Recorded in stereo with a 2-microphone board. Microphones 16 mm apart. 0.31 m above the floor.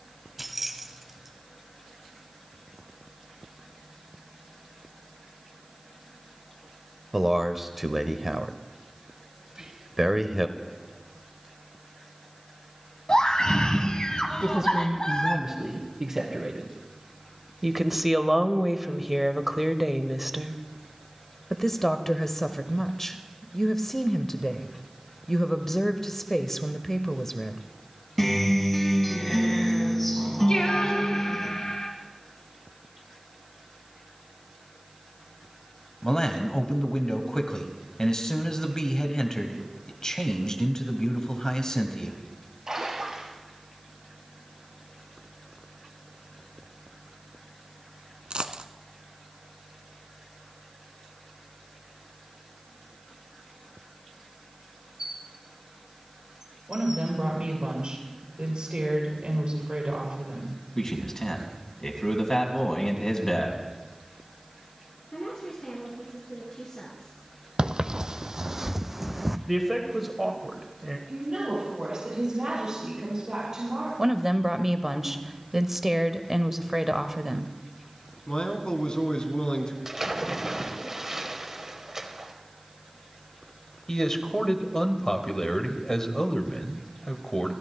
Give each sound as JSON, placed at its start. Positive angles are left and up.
{"t": 0.4, "sound": "keys jangling", "side_deg": -10, "distance_m": 1.4}
{"t": 7.1, "sound": "a man speaking", "side_deg": -15, "distance_m": 0.8}
{"t": 9.5, "sound": "whispering", "side_deg": -40, "distance_m": 2.0}
{"t": 13.1, "sound": "a scream", "side_deg": 55, "distance_m": 1.8}
{"t": 14.4, "sound": "a man speaking", "side_deg": -40, "distance_m": 2.0}
{"t": 17.6, "sound": "a woman speaking", "side_deg": -10, "distance_m": 0.9}
{"t": 21.5, "sound": "a woman speaking", "side_deg": 20, "distance_m": 0.9}
{"t": 28.2, "sound": "a guitar", "side_deg": 15, "distance_m": 3.0}
{"t": 30.5, "sound": "singing", "side_deg": 65, "distance_m": 3.0}
{"t": 36.0, "sound": "a man speaking", "side_deg": 40, "distance_m": 1.5}
{"t": 42.7, "sound": "a splash", "side_deg": -40, "distance_m": 5.5}
{"t": 48.3, "sound": "a dropped coin", "side_deg": -75, "distance_m": 0.6}
{"t": 55.0, "sound": "a squeak", "side_deg": -35, "distance_m": 3.5}
{"t": 56.7, "sound": "a woman speaking", "side_deg": -80, "distance_m": 7.0}
{"t": 60.8, "sound": "a man speaking", "side_deg": 35, "distance_m": 3.0}
{"t": 65.1, "sound": "a woman speaking", "side_deg": 50, "distance_m": 3.5}
{"t": 67.6, "sound": "footsteps", "side_deg": -65, "distance_m": 0.7}
{"t": 69.5, "sound": "a man speaking", "side_deg": 0, "distance_m": 1.5}
{"t": 71.1, "sound": "a woman speaking", "side_deg": -45, "distance_m": 8.5}
{"t": 74.0, "sound": "a woman speaking", "side_deg": -20, "distance_m": 0.9}
{"t": 78.3, "sound": "a man speaking", "side_deg": 65, "distance_m": 2.5}
{"t": 79.8, "sound": "a splash", "side_deg": -25, "distance_m": 1.6}
{"t": 83.9, "sound": "a man speaking", "side_deg": 30, "distance_m": 1.3}